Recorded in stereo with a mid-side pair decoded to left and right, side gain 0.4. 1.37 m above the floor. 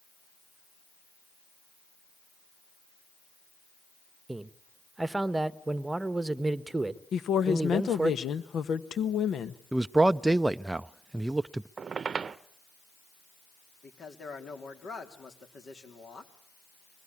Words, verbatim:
I found that when water was admitted to it, before his mental vision hovered two women. It was broad daylight now, and he looked to... Because there are no more drugs, must the physician walk?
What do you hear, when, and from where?
4.3 s a man speaking: 20° right, 1.2 m
7.1 s a woman speaking: 65° left, 1.3 m
9.7 s a man speaking: 20° right, 0.5 m
11.8 s a squeak: 50° right, 0.8 m
13.8 s a man speaking: 55° left, 3.5 m